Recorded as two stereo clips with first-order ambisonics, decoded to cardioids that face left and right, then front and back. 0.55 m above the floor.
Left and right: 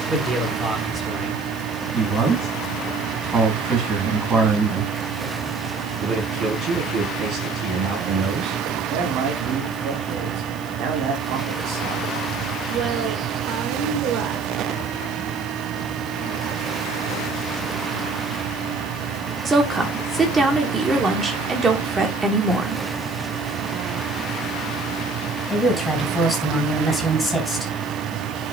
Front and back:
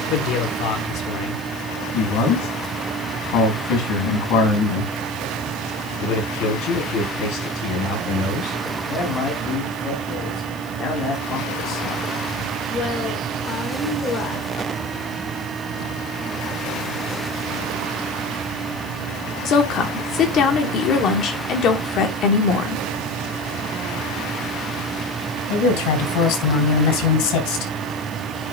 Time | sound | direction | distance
0.1 | a man speaking | 15° right | 1.7 m
1.9 | a man speaking | 20° right | 4.5 m
6.0 | a man speaking | 35° right | 5 m
8.9 | a man speaking | 65° right | 4 m
12.7 | a woman speaking | 65° right | 2 m
19.4 | a woman speaking | 20° right | 1.6 m
25.5 | a woman speaking | 10° left | 3.5 m